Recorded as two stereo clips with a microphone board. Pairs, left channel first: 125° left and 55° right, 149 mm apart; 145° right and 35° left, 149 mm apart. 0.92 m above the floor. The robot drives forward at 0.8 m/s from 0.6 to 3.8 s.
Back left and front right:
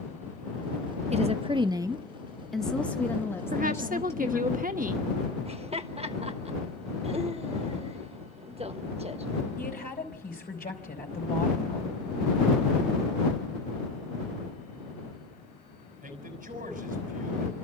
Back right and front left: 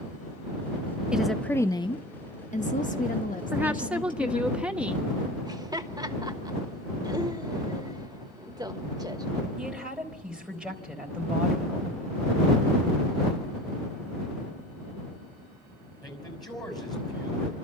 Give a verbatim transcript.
It is a pretty name, and so sweet on the lips. Perhaps I will give you a penny. Don't judge me. He had had a piece rejected at the vaudeville. Think that George is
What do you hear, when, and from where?
1.1 s a woman speaking: 45° right, 0.9 m; by 4.5 s 165° right, 1.9 m
3.5 s a woman speaking: 40° right, 1.4 m; by 5.1 s 45° right, 1.3 m
5.5 s laughter: 25° right, 1.3 m
9.6 s a woman speaking: 120° left, 4 m
16.0 s a man speaking: 85° right, 5.5 m